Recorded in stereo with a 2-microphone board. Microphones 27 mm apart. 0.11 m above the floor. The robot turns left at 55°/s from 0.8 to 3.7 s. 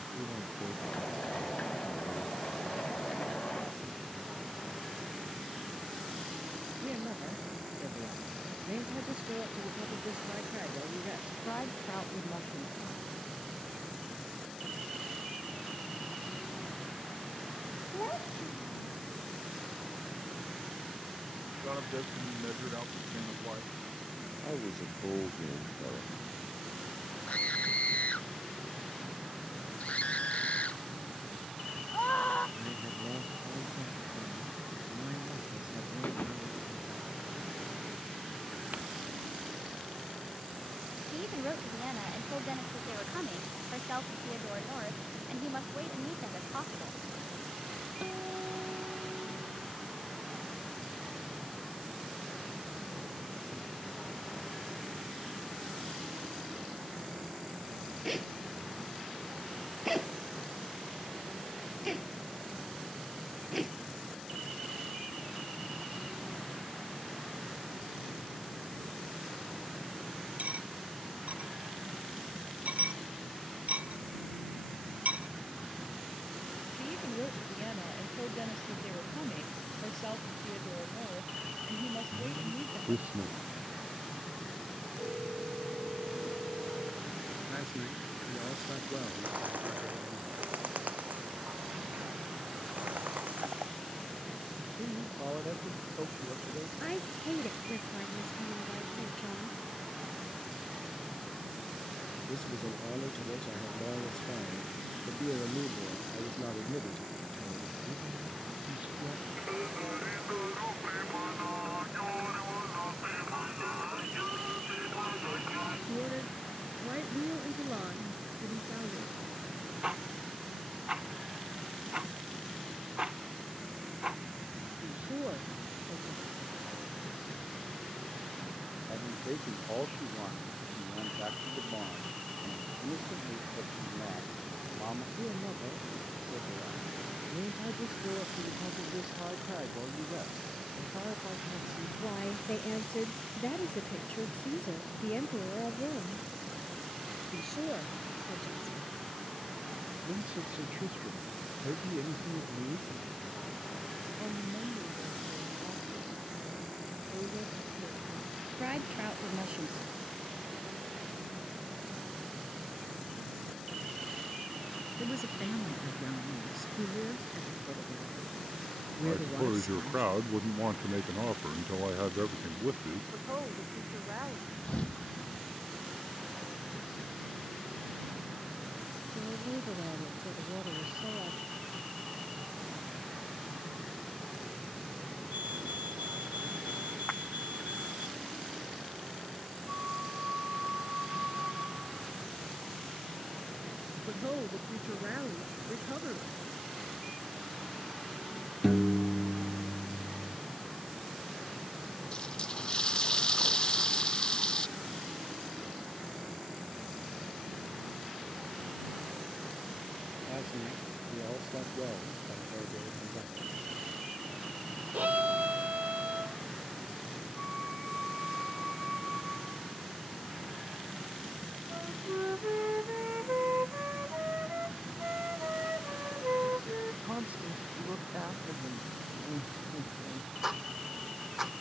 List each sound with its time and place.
0.1 s a man speaking: 170° left; by 3.4 s 30° left
6.8 s a man speaking: 40° right (ahead or behind)
11.4 s a woman speaking: 75° left (ahead or behind)
17.9 s a child speaking: 65° left (ahead or behind)
21.6 s a man speaking: 65° right (ahead or behind)
24.4 s a man speaking: centre (ahead or behind)
27.3 s a scream: 55° left (ahead or behind)
32.6 s a man speaking: 25° right (ahead or behind)
36.0 s a thud: 85° left
38.7 s crumpling: 65° right (ahead or behind)
41.1 s a woman speaking: 15° right (ahead or behind)
48.0 s a guitar: 65° right (ahead or behind)
58.0 s a zipper: centre (ahead or behind)
70.4 s cutlery clinking: 60° right (ahead or behind)
76.7 s a woman speaking: 15° left (ahead or behind)
82.1 s a man speaking: 65° right (ahead or behind)
85.0 s a phone ringing: 60° right (ahead or behind)
87.5 s a man speaking: 5° left (ahead or behind)
89.2 s a bird: 80° right
94.8 s a man speaking: 25° right (ahead or behind)
96.8 s a woman speaking: 20° left (ahead or behind)
102.3 s a man speaking: 25° left (ahead or behind)
107.8 s a man speaking: 50° right (ahead or behind)
109.4 s singing: 20° right (ahead or behind)
115.9 s a woman speaking: 35° right (ahead or behind)
119.8 s ticking: 25° right (ahead or behind)
124.8 s a woman speaking: 60° right (ahead or behind)
128.9 s a man speaking: 5° left (ahead or behind)
135.2 s a man speaking: 25° right (ahead or behind)
142.0 s a woman speaking: 50° left (ahead or behind)
147.3 s a woman speaking: 10° left (ahead or behind)
150.1 s a man speaking: 45° right (ahead or behind)
154.2 s a woman speaking: 25° right (ahead or behind)
158.6 s a woman speaking: 40° right (ahead or behind)
165.0 s a woman speaking: 5° left (ahead or behind)
169.0 s a man speaking: 85° right
173.1 s a woman speaking: 65° right (ahead or behind)
174.6 s a thud: 40° left (ahead or behind)
179.2 s a woman speaking: 30° right (ahead or behind)
185.3 s a fire alarm: 70° right (ahead or behind)
187.1 s a clap: 30° left (ahead or behind)
189.7 s a flute: 40° right (ahead or behind)
194.1 s a woman speaking: 35° right (ahead or behind)
198.6 s a piano: 5° right (ahead or behind)
202.1 s a running tap: 30° left (ahead or behind)
210.3 s a man speaking: 20° right (ahead or behind)
214.9 s a violin: 70° right (ahead or behind)
217.4 s a flute: 15° right (ahead or behind)
221.7 s a flute: 65° right (ahead or behind)
227.0 s a woman speaking: 60° right (ahead or behind)
229.1 s laughter: 10° left (ahead or behind)
230.4 s ticking: 10° right (ahead or behind)